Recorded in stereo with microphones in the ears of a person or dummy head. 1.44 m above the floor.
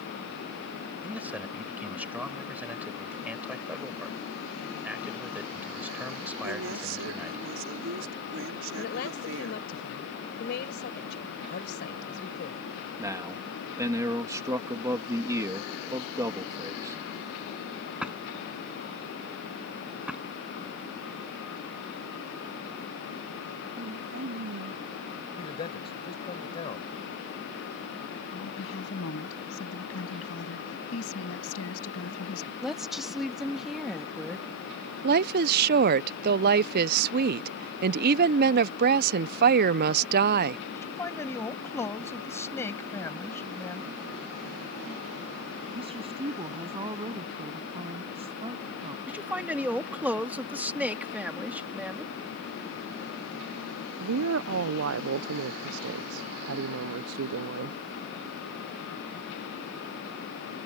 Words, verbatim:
In the Senate, he became a strong representative of the anti-federal party, and acted with it until his term expired in seventeen ninety. When at last it came up to him, he made a second jump, out of sight as before. Now, an arrow struck above the ear of Doubleface. He's a dentist. Just put it down. Won't be half a moment, said the repentant father, hastening upstairs to go through his... Let's just leave them here, Edward. Life is short, though life is sweet, and even men of brass and fire must die. Did you find any old clothes of the Snake family, Jeanette? Mister Steeble has already put upon slight help. Did you find any old clothes of the Snake family, Jeanette? We are all liable to make mistakes, Hattie murmured soothingly.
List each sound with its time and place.
1.0 s a man speaking: centre (ahead or behind)
6.4 s a woman speaking: 65° right (ahead or behind)
8.8 s a woman speaking: 55° left (ahead or behind)
13.0 s a man speaking: 20° right (ahead or behind)
18.0 s a drawer: centre (ahead or behind)
23.8 s a woman speaking: 70° right (ahead or behind)
25.4 s a man speaking: 35° left (ahead or behind)
28.3 s a woman speaking: 90° left
32.6 s a woman speaking: 5° left (ahead or behind)
35.0 s a woman speaking: 55° right (ahead or behind)
40.7 s a man speaking: 20° left (ahead or behind)
45.7 s a woman speaking: 25° right (ahead or behind)
49.1 s a man speaking: 5° right (ahead or behind)
54.0 s a woman speaking: 75° right (ahead or behind)